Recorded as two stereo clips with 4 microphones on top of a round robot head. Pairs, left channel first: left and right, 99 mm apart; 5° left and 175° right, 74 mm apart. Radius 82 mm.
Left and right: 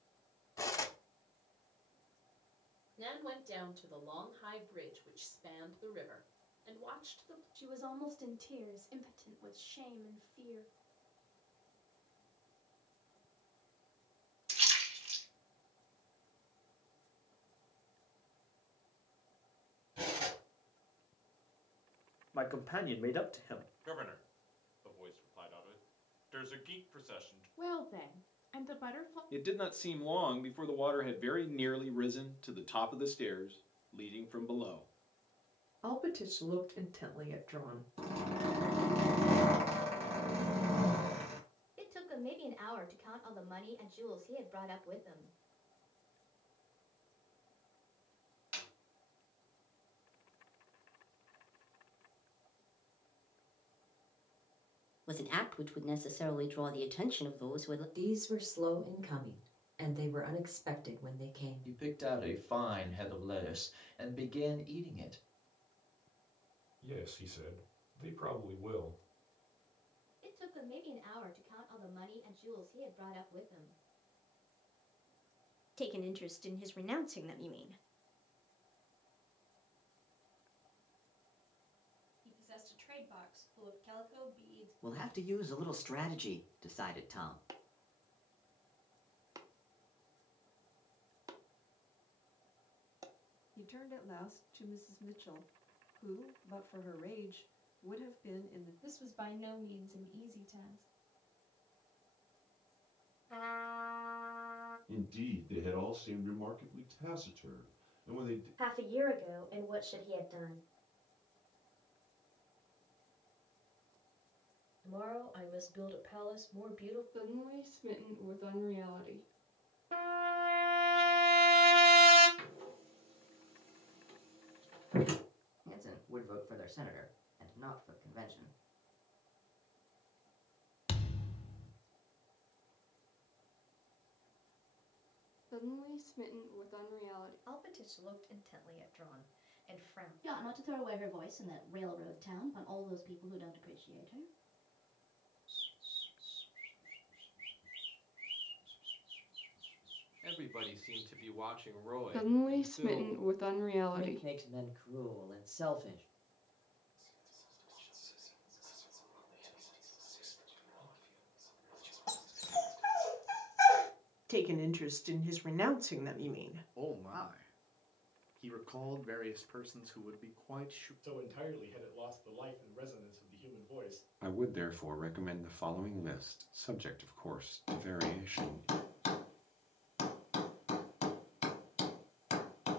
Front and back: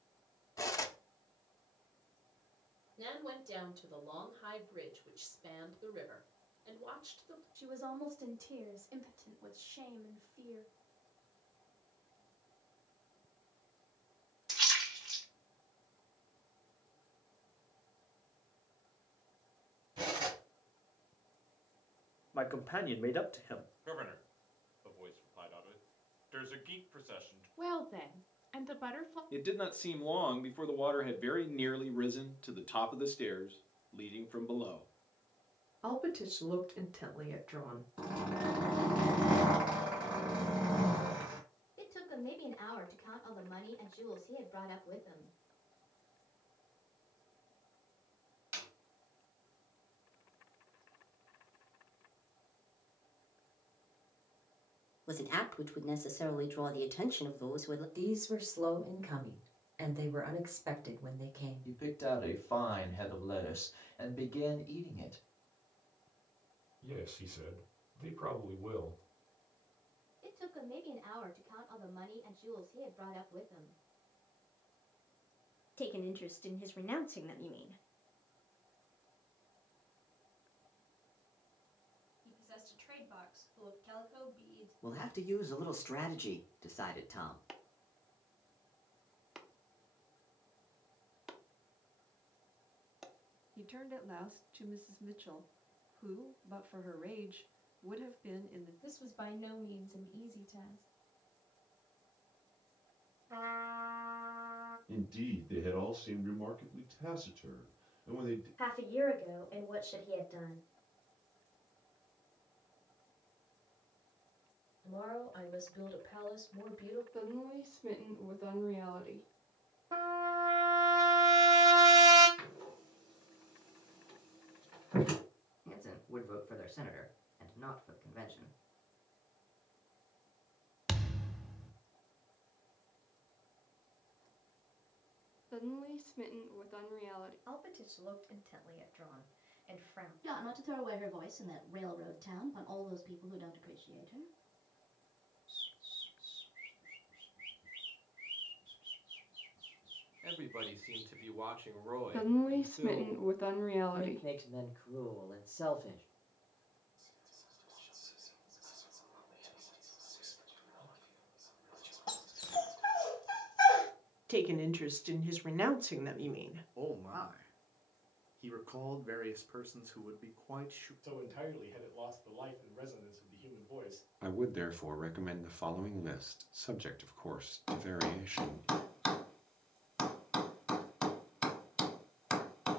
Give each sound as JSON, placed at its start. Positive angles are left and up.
{"t": 0.6, "sound": "cutlery clinking", "azimuth_deg": 40, "distance_m": 0.7}
{"t": 3.0, "sound": "a woman speaking", "azimuth_deg": -145, "distance_m": 2.5}
{"t": 7.5, "sound": "a woman speaking", "azimuth_deg": -130, "distance_m": 1.3}
{"t": 14.5, "sound": "a splash", "azimuth_deg": -85, "distance_m": 1.3}
{"t": 20.0, "sound": "cutlery clinking", "azimuth_deg": -135, "distance_m": 2.5}
{"t": 22.3, "sound": "a man speaking", "azimuth_deg": 45, "distance_m": 0.8}
{"t": 23.9, "sound": "a man speaking", "azimuth_deg": -160, "distance_m": 1.0}
{"t": 27.6, "sound": "a woman speaking", "azimuth_deg": 105, "distance_m": 0.7}
{"t": 29.3, "sound": "a man speaking", "azimuth_deg": 35, "distance_m": 0.8}
{"t": 35.8, "sound": "a woman speaking", "azimuth_deg": -115, "distance_m": 1.2}
{"t": 38.0, "sound": "a zipper", "azimuth_deg": -100, "distance_m": 2.5}
{"t": 41.8, "sound": "a woman speaking", "azimuth_deg": -25, "distance_m": 1.4}
{"t": 48.5, "sound": "a snare drum", "azimuth_deg": -145, "distance_m": 1.6}
{"t": 55.1, "sound": "a woman speaking", "azimuth_deg": 25, "distance_m": 1.0}
{"t": 58.0, "sound": "a woman speaking", "azimuth_deg": -125, "distance_m": 1.6}
{"t": 61.6, "sound": "a man speaking", "azimuth_deg": -10, "distance_m": 1.6}
{"t": 66.8, "sound": "a man speaking", "azimuth_deg": -110, "distance_m": 3.0}
{"t": 70.2, "sound": "a woman speaking", "azimuth_deg": -110, "distance_m": 2.0}
{"t": 75.8, "sound": "a woman speaking", "azimuth_deg": -5, "distance_m": 0.7}
{"t": 82.2, "sound": "a woman speaking", "azimuth_deg": -105, "distance_m": 2.5}
{"t": 84.8, "sound": "a man speaking", "azimuth_deg": 25, "distance_m": 0.9}
{"t": 87.5, "sound": "chopping", "azimuth_deg": -95, "distance_m": 0.7}
{"t": 93.6, "sound": "a woman speaking", "azimuth_deg": 135, "distance_m": 0.9}
{"t": 98.8, "sound": "a woman speaking", "azimuth_deg": -40, "distance_m": 1.5}
{"t": 103.3, "sound": "a trumpet", "azimuth_deg": 175, "distance_m": 0.8}
{"t": 104.9, "sound": "a man speaking", "azimuth_deg": -110, "distance_m": 2.5}
{"t": 108.6, "sound": "a woman speaking", "azimuth_deg": -65, "distance_m": 1.5}
{"t": 114.8, "sound": "a woman speaking", "azimuth_deg": -10, "distance_m": 1.5}
{"t": 117.1, "sound": "a woman speaking", "azimuth_deg": -110, "distance_m": 2.0}
{"t": 119.9, "sound": "a trumpet", "azimuth_deg": -120, "distance_m": 0.7}
{"t": 122.4, "sound": "a door slam", "azimuth_deg": -95, "distance_m": 2.0}
{"t": 125.7, "sound": "a man speaking", "azimuth_deg": -60, "distance_m": 1.8}
{"t": 130.9, "sound": "a thud", "azimuth_deg": 100, "distance_m": 0.6}
{"t": 135.5, "sound": "a woman speaking", "azimuth_deg": 75, "distance_m": 0.9}
{"t": 137.5, "sound": "a woman speaking", "azimuth_deg": -175, "distance_m": 1.2}
{"t": 140.2, "sound": "a woman speaking", "azimuth_deg": -135, "distance_m": 3.0}
{"t": 145.5, "sound": "a bird", "azimuth_deg": -110, "distance_m": 2.5}
{"t": 150.2, "sound": "a man speaking", "azimuth_deg": -160, "distance_m": 0.8}
{"t": 152.1, "sound": "a woman speaking", "azimuth_deg": 15, "distance_m": 0.7}
{"t": 153.9, "sound": "a man speaking", "azimuth_deg": -20, "distance_m": 0.9}
{"t": 157.0, "sound": "whispering", "azimuth_deg": -140, "distance_m": 2.0}
{"t": 162.1, "sound": "a dog barking", "azimuth_deg": 30, "distance_m": 0.8}
{"t": 164.3, "sound": "a woman speaking", "azimuth_deg": -130, "distance_m": 0.7}
{"t": 166.8, "sound": "a man speaking", "azimuth_deg": -155, "distance_m": 0.7}
{"t": 171.0, "sound": "a man speaking", "azimuth_deg": -120, "distance_m": 2.5}
{"t": 174.2, "sound": "a man speaking", "azimuth_deg": -135, "distance_m": 0.7}
{"t": 177.7, "sound": "a thud", "azimuth_deg": 85, "distance_m": 0.9}